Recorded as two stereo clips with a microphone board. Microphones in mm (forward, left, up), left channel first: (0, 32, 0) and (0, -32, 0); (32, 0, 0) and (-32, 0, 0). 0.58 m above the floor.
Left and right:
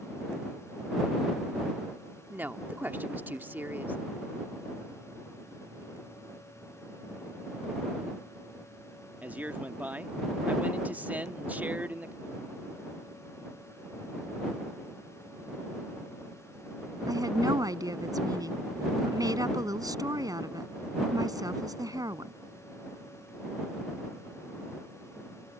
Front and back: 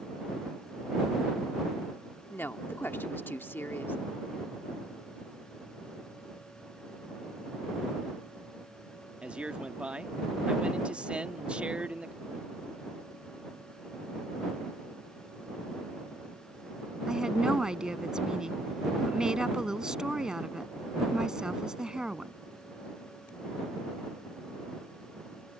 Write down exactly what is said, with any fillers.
No, the question was too serious. As years went by, I went into Sen and shared in the... I had no idea of its meaning, but made up a little story out of it, with myself as the heroine.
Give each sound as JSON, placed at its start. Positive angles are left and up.
{"t": 2.3, "sound": "a woman speaking", "azimuth_deg": -45}
{"t": 9.2, "sound": "a man speaking", "azimuth_deg": -125}
{"t": 17.1, "sound": "a woman speaking", "azimuth_deg": -100}